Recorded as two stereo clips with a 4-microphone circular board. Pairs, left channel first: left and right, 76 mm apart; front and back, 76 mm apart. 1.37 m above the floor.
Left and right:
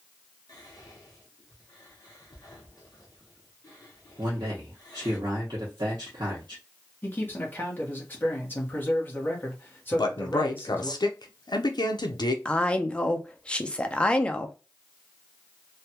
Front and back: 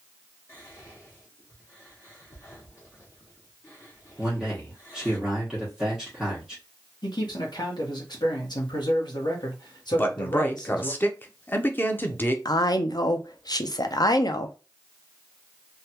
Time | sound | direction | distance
0.5 | whispering | 45° left | 1.1 m
4.2 | a man speaking | 95° right | 1.0 m
7.0 | a man speaking | 25° left | 1.1 m
9.9 | a man speaking | 65° left | 0.6 m
12.4 | a woman speaking | 15° left | 0.5 m